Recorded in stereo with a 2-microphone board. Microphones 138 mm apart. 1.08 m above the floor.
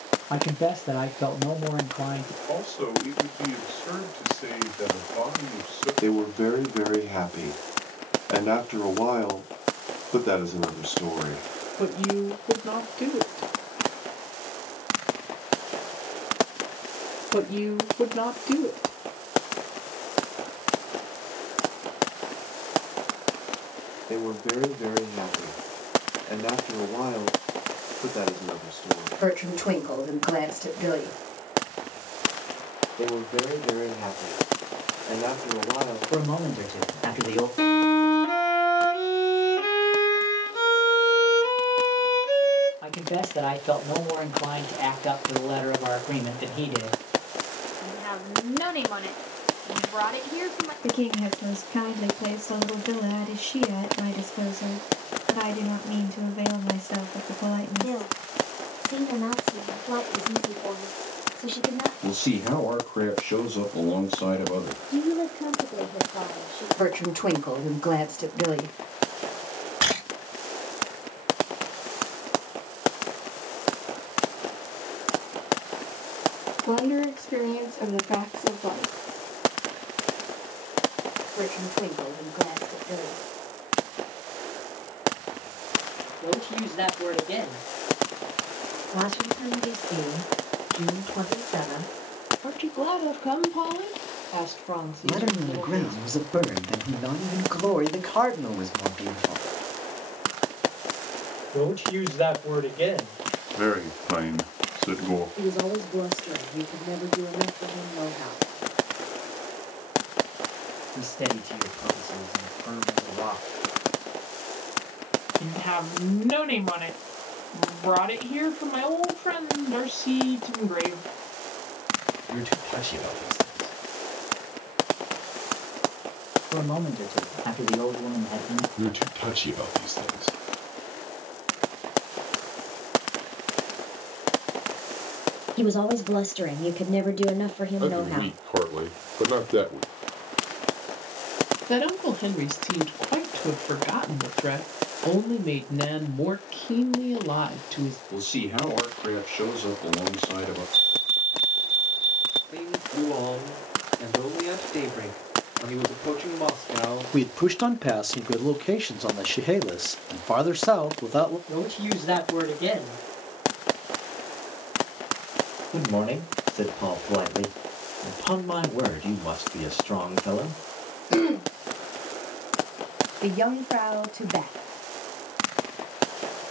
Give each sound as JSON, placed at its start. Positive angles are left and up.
{"t": 0.3, "sound": "a man speaking", "side_deg": 30, "distance_m": 0.6}
{"t": 2.5, "sound": "a man speaking", "side_deg": 55, "distance_m": 2.0}
{"t": 6.0, "sound": "a man speaking", "side_deg": 50, "distance_m": 1.1}
{"t": 11.8, "sound": "a woman speaking", "side_deg": 85, "distance_m": 1.6}
{"t": 17.3, "sound": "a woman speaking", "side_deg": 70, "distance_m": 1.6}
{"t": 24.1, "sound": "a man speaking", "side_deg": 35, "distance_m": 1.1}
{"t": 29.2, "sound": "a woman speaking", "side_deg": 70, "distance_m": 2.5}
{"t": 33.0, "sound": "a man speaking", "side_deg": 45, "distance_m": 1.4}
{"t": 36.1, "sound": "a man speaking", "side_deg": 60, "distance_m": 1.6}
{"t": 37.6, "sound": "a violin", "side_deg": 25, "distance_m": 0.6}
{"t": 42.8, "sound": "a man speaking", "side_deg": 45, "distance_m": 1.4}
{"t": 47.8, "sound": "a woman speaking", "side_deg": 20, "distance_m": 0.8}
{"t": 50.8, "sound": "a woman speaking", "side_deg": 55, "distance_m": 0.7}
{"t": 57.8, "sound": "a woman speaking", "side_deg": 40, "distance_m": 1.8}
{"t": 62.0, "sound": "a man speaking", "side_deg": 65, "distance_m": 1.1}
{"t": 64.9, "sound": "a woman speaking", "side_deg": 70, "distance_m": 1.6}
{"t": 66.8, "sound": "a woman speaking", "side_deg": 85, "distance_m": 1.5}
{"t": 69.8, "sound": "a camera shutter", "side_deg": 60, "distance_m": 3.0}
{"t": 76.6, "sound": "a woman speaking", "side_deg": 70, "distance_m": 1.8}
{"t": 81.3, "sound": "a woman speaking", "side_deg": 55, "distance_m": 2.5}
{"t": 86.2, "sound": "a woman speaking", "side_deg": 75, "distance_m": 2.0}
{"t": 88.9, "sound": "a woman speaking", "side_deg": 65, "distance_m": 2.5}
{"t": 92.4, "sound": "a woman speaking", "side_deg": 45, "distance_m": 0.8}
{"t": 95.0, "sound": "a man speaking", "side_deg": 5, "distance_m": 0.9}
{"t": 101.5, "sound": "a woman speaking", "side_deg": 50, "distance_m": 1.8}
{"t": 103.6, "sound": "a man speaking", "side_deg": 10, "distance_m": 0.8}
{"t": 105.4, "sound": "a woman speaking", "side_deg": 65, "distance_m": 2.0}
{"t": 111.0, "sound": "a man speaking", "side_deg": 15, "distance_m": 1.0}
{"t": 115.4, "sound": "a woman speaking", "side_deg": 60, "distance_m": 0.8}
{"t": 122.3, "sound": "a man speaking", "side_deg": 65, "distance_m": 2.5}
{"t": 126.5, "sound": "a man speaking", "side_deg": 40, "distance_m": 0.8}
{"t": 128.8, "sound": "a man speaking", "side_deg": -40, "distance_m": 0.9}
{"t": 135.6, "sound": "a woman speaking", "side_deg": 45, "distance_m": 0.9}
{"t": 137.8, "sound": "a man speaking", "side_deg": -40, "distance_m": 0.6}
{"t": 141.7, "sound": "a woman speaking", "side_deg": 65, "distance_m": 0.7}
{"t": 148.1, "sound": "a man speaking", "side_deg": 60, "distance_m": 1.4}
{"t": 150.7, "sound": "a fire alarm", "side_deg": 45, "distance_m": 2.0}
{"t": 152.5, "sound": "a man speaking", "side_deg": 75, "distance_m": 2.0}
{"t": 157.1, "sound": "a man speaking", "side_deg": 0, "distance_m": 0.5}
{"t": 161.5, "sound": "a woman speaking", "side_deg": 30, "distance_m": 2.0}
{"t": 165.7, "sound": "a man speaking", "side_deg": 55, "distance_m": 1.3}
{"t": 171.1, "sound": "throat clearing", "side_deg": 40, "distance_m": 2.0}
{"t": 173.2, "sound": "a woman speaking", "side_deg": -85, "distance_m": 0.5}